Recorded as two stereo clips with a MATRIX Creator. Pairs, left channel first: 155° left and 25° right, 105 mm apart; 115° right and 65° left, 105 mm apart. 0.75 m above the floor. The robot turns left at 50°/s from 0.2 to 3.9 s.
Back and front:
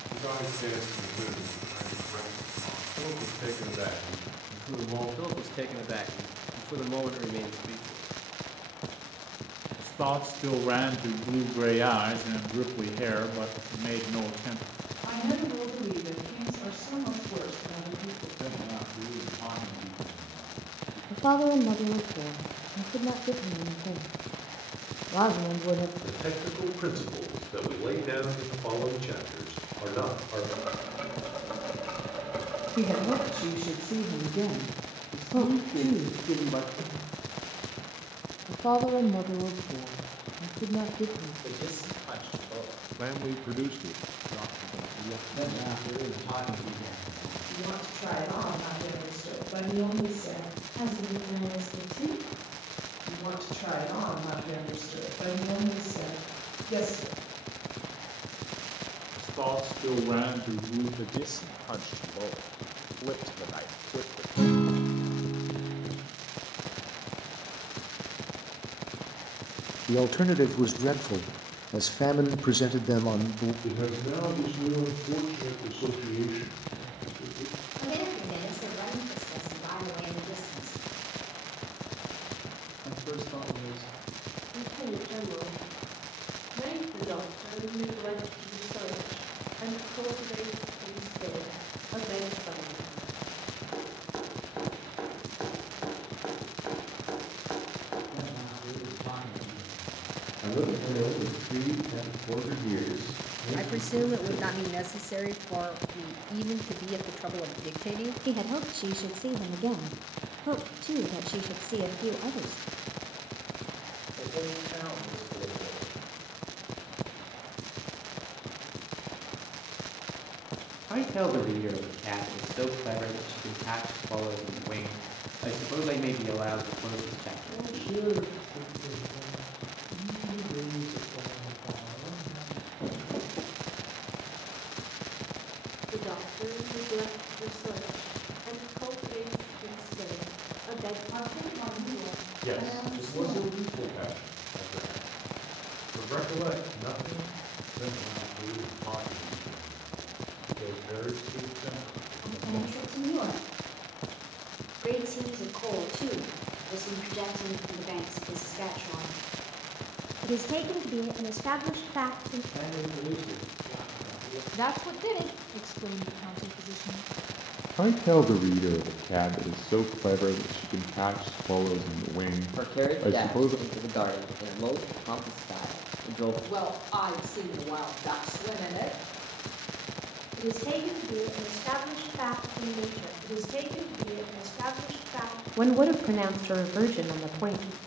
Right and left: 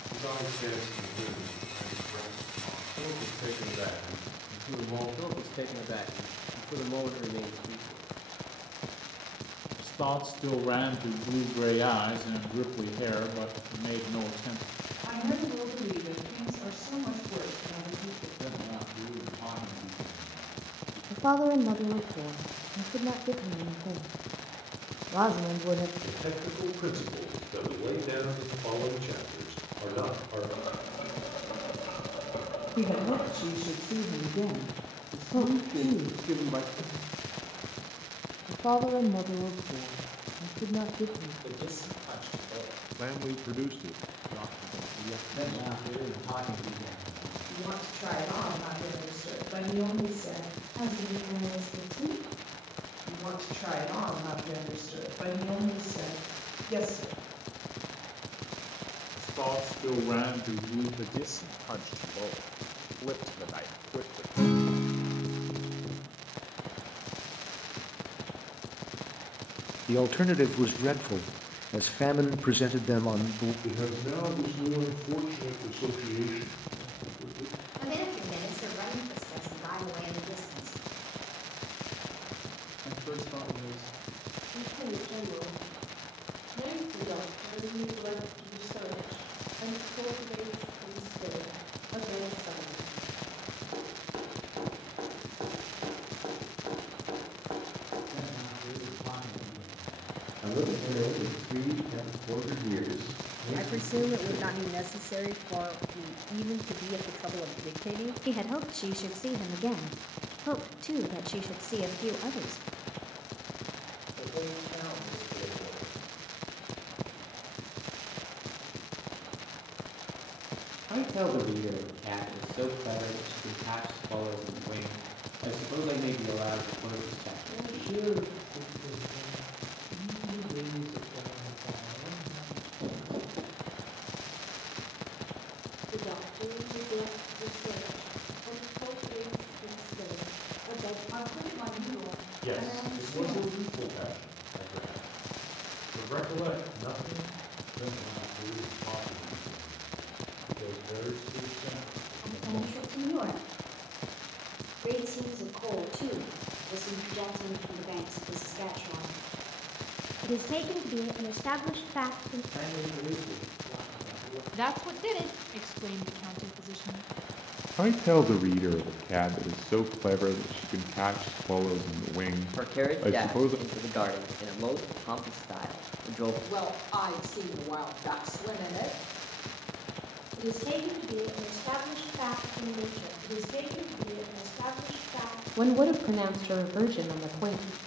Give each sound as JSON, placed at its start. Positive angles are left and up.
{"t": 0.1, "sound": "a man speaking", "azimuth_deg": -20, "distance_m": 6.0}
{"t": 3.0, "sound": "a man speaking", "azimuth_deg": 70, "distance_m": 2.5}
{"t": 5.2, "sound": "a man speaking", "azimuth_deg": -110, "distance_m": 1.1}
{"t": 9.8, "sound": "a man speaking", "azimuth_deg": -85, "distance_m": 1.1}
{"t": 15.1, "sound": "a woman speaking", "azimuth_deg": 120, "distance_m": 5.0}
{"t": 18.4, "sound": "a man speaking", "azimuth_deg": 65, "distance_m": 4.0}
{"t": 21.1, "sound": "a woman speaking", "azimuth_deg": 125, "distance_m": 0.8}
{"t": 26.0, "sound": "a man speaking", "azimuth_deg": 75, "distance_m": 3.0}
{"t": 30.5, "sound": "boiling", "azimuth_deg": -105, "distance_m": 4.0}
{"t": 32.8, "sound": "a woman speaking", "azimuth_deg": -130, "distance_m": 1.3}
{"t": 35.1, "sound": "a man speaking", "azimuth_deg": 130, "distance_m": 1.1}
{"t": 36.8, "sound": "a snare drum", "azimuth_deg": -50, "distance_m": 1.6}
{"t": 38.5, "sound": "a woman speaking", "azimuth_deg": -160, "distance_m": 0.8}
{"t": 41.4, "sound": "a man speaking", "azimuth_deg": 50, "distance_m": 2.5}
{"t": 43.0, "sound": "a man speaking", "azimuth_deg": 25, "distance_m": 0.6}
{"t": 45.4, "sound": "a man speaking", "azimuth_deg": -175, "distance_m": 3.0}
{"t": 47.5, "sound": "a woman speaking", "azimuth_deg": 170, "distance_m": 4.0}
{"t": 50.8, "sound": "a woman speaking", "azimuth_deg": 135, "distance_m": 5.5}
{"t": 53.0, "sound": "a woman speaking", "azimuth_deg": 145, "distance_m": 6.0}
{"t": 59.1, "sound": "a man speaking", "azimuth_deg": -50, "distance_m": 1.6}
{"t": 61.0, "sound": "a man speaking", "azimuth_deg": -165, "distance_m": 0.6}
{"t": 64.3, "sound": "a guitar", "azimuth_deg": -175, "distance_m": 2.5}
{"t": 69.9, "sound": "a man speaking", "azimuth_deg": 180, "distance_m": 0.5}
{"t": 73.6, "sound": "a man speaking", "azimuth_deg": 180, "distance_m": 1.6}
{"t": 77.8, "sound": "a woman speaking", "azimuth_deg": 165, "distance_m": 7.0}
{"t": 82.8, "sound": "a man speaking", "azimuth_deg": -170, "distance_m": 2.0}
{"t": 84.5, "sound": "a woman speaking", "azimuth_deg": 45, "distance_m": 4.0}
{"t": 86.9, "sound": "a woman speaking", "azimuth_deg": 60, "distance_m": 4.0}
{"t": 93.7, "sound": "dripping", "azimuth_deg": 55, "distance_m": 1.8}
{"t": 98.1, "sound": "a man speaking", "azimuth_deg": 150, "distance_m": 3.0}
{"t": 100.4, "sound": "a man speaking", "azimuth_deg": 110, "distance_m": 3.0}
{"t": 103.5, "sound": "a woman speaking", "azimuth_deg": 65, "distance_m": 0.7}
{"t": 108.2, "sound": "a woman speaking", "azimuth_deg": -30, "distance_m": 0.7}
{"t": 114.2, "sound": "a man speaking", "azimuth_deg": -115, "distance_m": 4.0}
{"t": 120.9, "sound": "a man speaking", "azimuth_deg": 70, "distance_m": 1.5}
{"t": 127.5, "sound": "a man speaking", "azimuth_deg": 125, "distance_m": 3.0}
{"t": 132.8, "sound": "crumpling", "azimuth_deg": 90, "distance_m": 1.1}
{"t": 135.9, "sound": "a woman speaking", "azimuth_deg": -115, "distance_m": 2.0}
{"t": 141.1, "sound": "a woman speaking", "azimuth_deg": 165, "distance_m": 6.0}
{"t": 142.4, "sound": "a man speaking", "azimuth_deg": -155, "distance_m": 3.0}
{"t": 147.8, "sound": "a man speaking", "azimuth_deg": -100, "distance_m": 3.0}
{"t": 152.2, "sound": "a woman speaking", "azimuth_deg": 145, "distance_m": 4.5}
{"t": 154.8, "sound": "a woman speaking", "azimuth_deg": 75, "distance_m": 3.0}
{"t": 160.2, "sound": "a woman speaking", "azimuth_deg": -50, "distance_m": 0.8}
{"t": 162.5, "sound": "a man speaking", "azimuth_deg": 160, "distance_m": 4.5}
{"t": 164.5, "sound": "a woman speaking", "azimuth_deg": 145, "distance_m": 0.8}
{"t": 167.8, "sound": "a man speaking", "azimuth_deg": 170, "distance_m": 0.5}
{"t": 172.6, "sound": "a man speaking", "azimuth_deg": 165, "distance_m": 1.1}
{"t": 176.5, "sound": "a woman speaking", "azimuth_deg": -160, "distance_m": 1.9}
{"t": 180.4, "sound": "a woman speaking", "azimuth_deg": 90, "distance_m": 3.0}
{"t": 183.2, "sound": "a woman speaking", "azimuth_deg": -110, "distance_m": 2.5}
{"t": 185.6, "sound": "a woman speaking", "azimuth_deg": 40, "distance_m": 1.1}